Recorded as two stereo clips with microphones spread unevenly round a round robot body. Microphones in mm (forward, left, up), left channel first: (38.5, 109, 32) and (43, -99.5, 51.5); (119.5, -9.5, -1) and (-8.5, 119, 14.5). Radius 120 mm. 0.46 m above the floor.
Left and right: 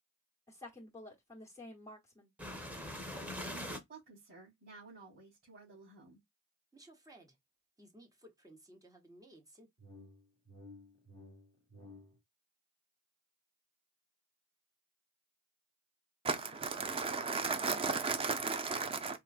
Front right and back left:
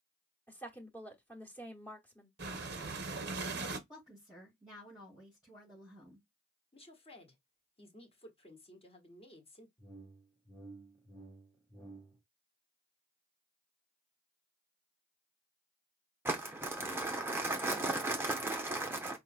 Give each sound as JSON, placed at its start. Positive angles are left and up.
{"t": 0.5, "sound": "a woman speaking", "azimuth_deg": 25, "distance_m": 1.1}
{"t": 2.4, "sound": "breathing", "azimuth_deg": -175, "distance_m": 0.5}
{"t": 3.9, "sound": "a woman speaking", "azimuth_deg": -135, "distance_m": 3.0}
{"t": 6.7, "sound": "a woman speaking", "azimuth_deg": -15, "distance_m": 1.5}
{"t": 9.8, "sound": "a whoosh", "azimuth_deg": -105, "distance_m": 2.0}
{"t": 16.2, "sound": "crumpling", "azimuth_deg": -145, "distance_m": 0.5}